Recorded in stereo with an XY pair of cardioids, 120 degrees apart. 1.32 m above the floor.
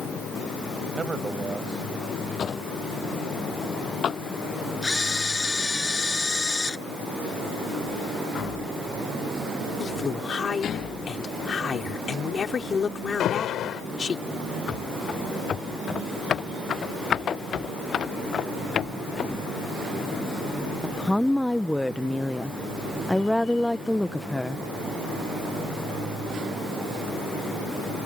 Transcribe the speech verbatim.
Nevertheless, he flew higher and higher, and whenever he looked round at her, she... Upon my word, Amelia, I rather like the look of her.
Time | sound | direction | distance
0.9 | a man speaking | 20° right | ?
2.4 | a drawer | 45° left | ?
4.8 | a camera shutter | 20° left | ?
9.8 | a woman speaking | 40° left | ?
13.2 | an alarm | 70° left | ?
14.7 | running footsteps | 45° left | ?
20.8 | a woman speaking | 5° left | ?